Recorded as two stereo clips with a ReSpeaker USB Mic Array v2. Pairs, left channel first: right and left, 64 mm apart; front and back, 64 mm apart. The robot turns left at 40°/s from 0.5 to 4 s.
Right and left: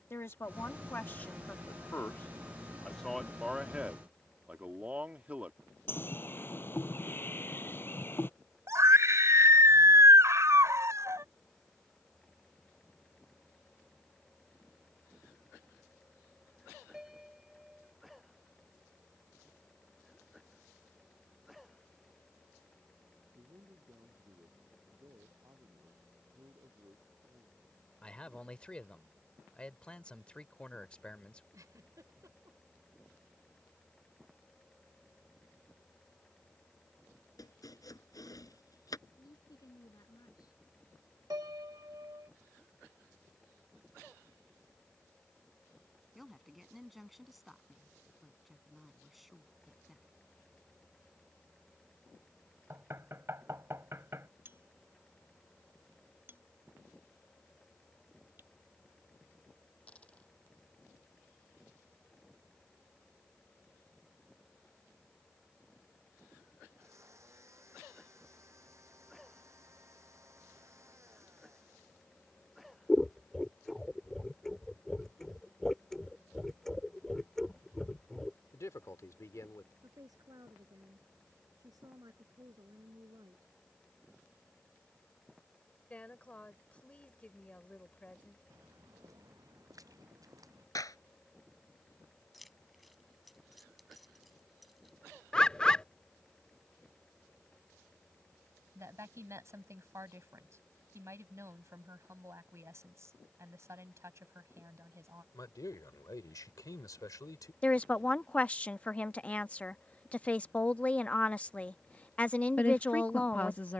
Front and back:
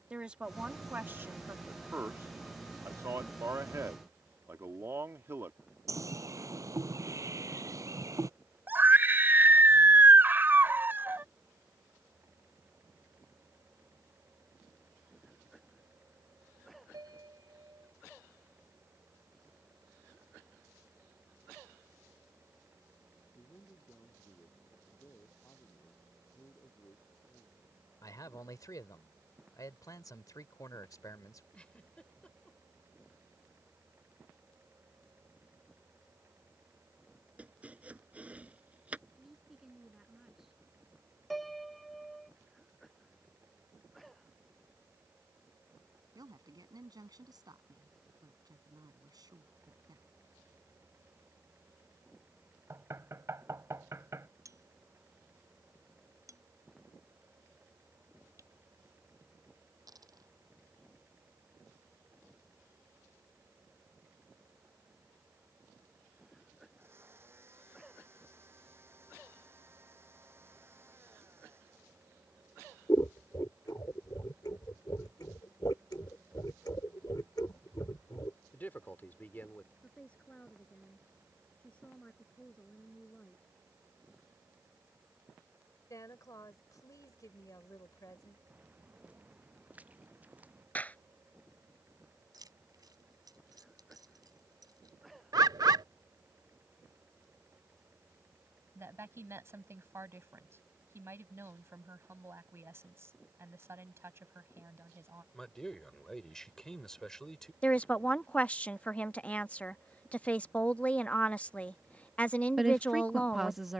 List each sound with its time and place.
0.1 s a woman speaking: 115° right; by 1.6 s 155° right
1.7 s a man speaking: 120° right; by 5.6 s 150° left
5.9 s a bird: 145° right
8.7 s a scream: 125° left
16.9 s a piano: 170° left
23.4 s a man speaking: 50° left
28.0 s a man speaking: 20° right
31.5 s a giggle: 70° left
37.4 s chopping: 110° right
39.1 s a woman speaking: 95° right
41.3 s a piano: 85° left
46.1 s a woman speaking: 175° left
52.7 s knocking: 135° left
54.5 s a bell: 145° left
59.9 s a dropped coin: 160° right
66.7 s a blender: 130° left
72.9 s scissors: 10° right
78.5 s a man speaking: 60° right
79.8 s a woman speaking: 70° left
85.9 s a woman speaking: 25° right
88.5 s footsteps: 110° left; by 90.7 s 115° left
90.8 s a clap: 65° right
92.3 s keys jangling: straight behind
95.3 s a bird: 165° right
98.8 s a woman speaking: 130° left
105.3 s a man speaking: 80° right
107.6 s a woman speaking: 45° right
112.6 s a woman speaking: 100° right